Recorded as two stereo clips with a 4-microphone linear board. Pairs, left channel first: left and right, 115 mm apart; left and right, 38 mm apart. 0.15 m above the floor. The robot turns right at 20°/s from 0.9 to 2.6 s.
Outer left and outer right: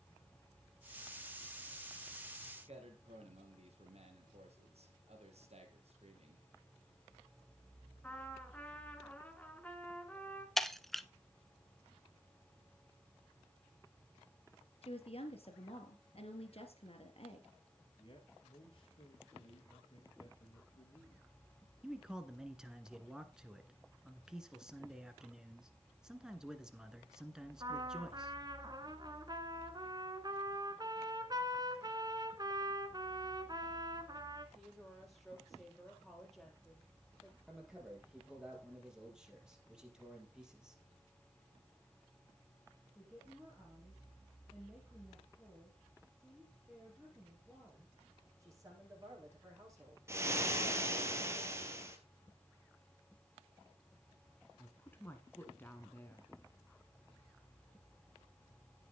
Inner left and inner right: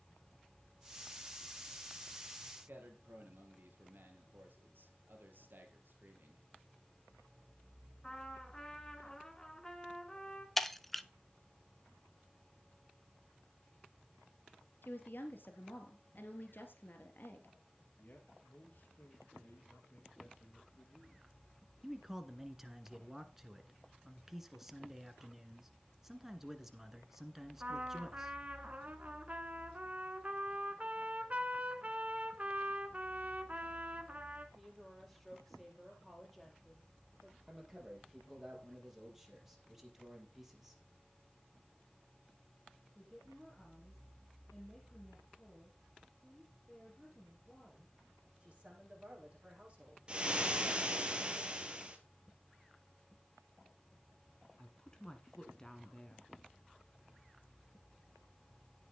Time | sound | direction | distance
2.7 | a man speaking | 65° right (ahead or behind) | 3 m
8.0 | a trumpet | 15° left (ahead or behind) | 1.6 m
10.6 | breaking glass | centre (ahead or behind) | 0.6 m
14.8 | a woman speaking | 55° left (ahead or behind) | 2.5 m
18.0 | a man speaking | 45° left (ahead or behind) | 3 m
21.8 | a man speaking | 5° right (ahead or behind) | 1.4 m
27.6 | a trumpet | 35° right (ahead or behind) | 1.4 m
34.5 | a woman speaking | centre (ahead or behind) | 4 m
37.5 | a man speaking | 5° right (ahead or behind) | 4 m
43.0 | a woman speaking | 5° right (ahead or behind) | 5 m
48.4 | a man speaking | 30° right (ahead or behind) | 7 m
50.1 | frying | 25° right (ahead or behind) | 2.0 m
54.6 | a woman speaking | 20° left (ahead or behind) | 1.2 m